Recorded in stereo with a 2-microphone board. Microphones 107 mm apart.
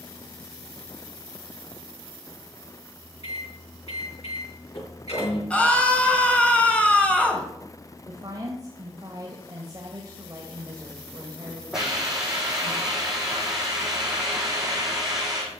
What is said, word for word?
Ah! Defiance and pride and savage delight in misery were inherited.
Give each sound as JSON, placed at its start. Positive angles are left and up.
{"t": 3.2, "sound": "a microwave", "side_deg": 70, "distance_m": 6.5}
{"t": 5.5, "sound": "a scream", "side_deg": 15, "distance_m": 2.5}
{"t": 8.1, "sound": "a woman speaking", "side_deg": -35, "distance_m": 1.9}
{"t": 11.7, "sound": "a hiss", "side_deg": -5, "distance_m": 6.5}